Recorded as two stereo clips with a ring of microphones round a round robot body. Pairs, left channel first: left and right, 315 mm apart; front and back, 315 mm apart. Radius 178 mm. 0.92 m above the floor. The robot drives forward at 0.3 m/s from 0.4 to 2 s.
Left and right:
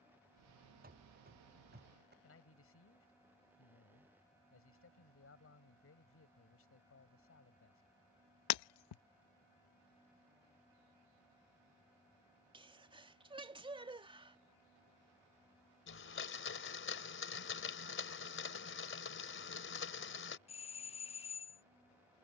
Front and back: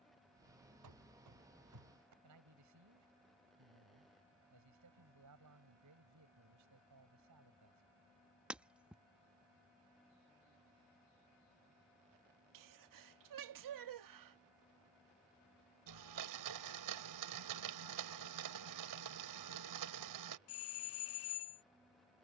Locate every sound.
0.8 s running footsteps: 150° right
2.2 s a man speaking: 135° left
8.5 s breaking glass: 95° left
12.5 s a sneeze: 165° right
15.9 s a blender: 145° left
20.5 s a doorbell: 25° left